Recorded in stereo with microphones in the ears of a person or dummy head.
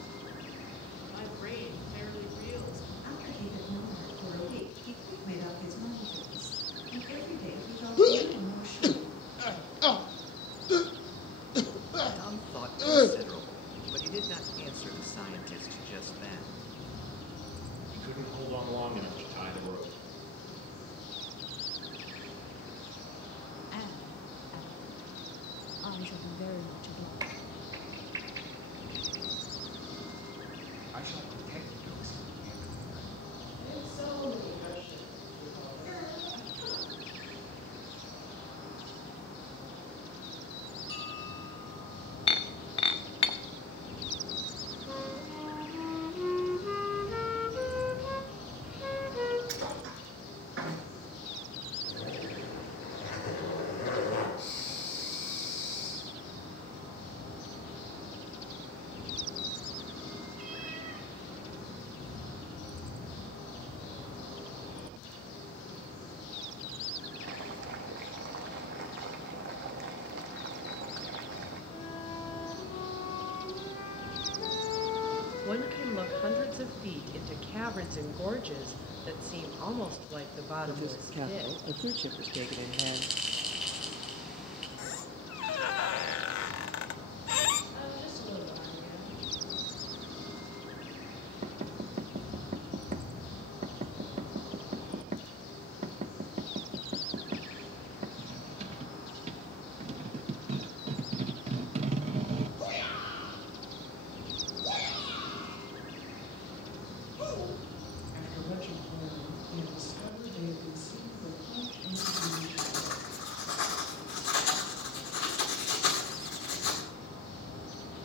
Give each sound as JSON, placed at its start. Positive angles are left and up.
{"t": 1.1, "sound": "a woman speaking", "side_deg": 55, "distance_m": 3.5}
{"t": 3.0, "sound": "a woman speaking", "side_deg": 55, "distance_m": 7.5}
{"t": 8.0, "sound": "a shout", "side_deg": 30, "distance_m": 0.8}
{"t": 12.2, "sound": "a man speaking", "side_deg": 10, "distance_m": 1.3}
{"t": 17.9, "sound": "a man speaking", "side_deg": -40, "distance_m": 3.0}
{"t": 23.7, "sound": "a woman speaking", "side_deg": 50, "distance_m": 0.9}
{"t": 27.2, "sound": "a crack", "side_deg": -20, "distance_m": 1.8}
{"t": 30.9, "sound": "a man speaking", "side_deg": -15, "distance_m": 2.0}
{"t": 33.6, "sound": "a woman speaking", "side_deg": 65, "distance_m": 4.0}
{"t": 35.8, "sound": "a child speaking", "side_deg": 85, "distance_m": 6.0}
{"t": 40.9, "sound": "a bell", "side_deg": 25, "distance_m": 1.7}
{"t": 42.3, "sound": "breaking glass", "side_deg": 30, "distance_m": 0.5}
{"t": 44.9, "sound": "a flute", "side_deg": -5, "distance_m": 1.1}
{"t": 49.5, "sound": "a thud", "side_deg": -65, "distance_m": 2.0}
{"t": 51.8, "sound": "a zipper", "side_deg": 60, "distance_m": 4.5}
{"t": 54.4, "sound": "breathing", "side_deg": 65, "distance_m": 4.5}
{"t": 60.4, "sound": "a cat meowing", "side_deg": -40, "distance_m": 0.9}
{"t": 67.2, "sound": "boiling", "side_deg": -60, "distance_m": 0.9}
{"t": 71.7, "sound": "a flute", "side_deg": 30, "distance_m": 2.0}
{"t": 75.5, "sound": "a woman speaking", "side_deg": -5, "distance_m": 1.3}
{"t": 80.7, "sound": "a man speaking", "side_deg": -30, "distance_m": 0.6}
{"t": 82.3, "sound": "a bell", "side_deg": 0, "distance_m": 3.0}
{"t": 84.8, "sound": "a squeak", "side_deg": 80, "distance_m": 0.7}
{"t": 87.7, "sound": "a woman speaking", "side_deg": 50, "distance_m": 6.5}
{"t": 91.4, "sound": "knocking", "side_deg": -40, "distance_m": 0.6}
{"t": 98.2, "sound": "cutlery clinking", "side_deg": -35, "distance_m": 0.6}
{"t": 102.6, "sound": "a shout", "side_deg": 30, "distance_m": 6.0}
{"t": 108.1, "sound": "a woman speaking", "side_deg": 55, "distance_m": 6.0}
{"t": 112.0, "sound": "writing", "side_deg": 55, "distance_m": 1.9}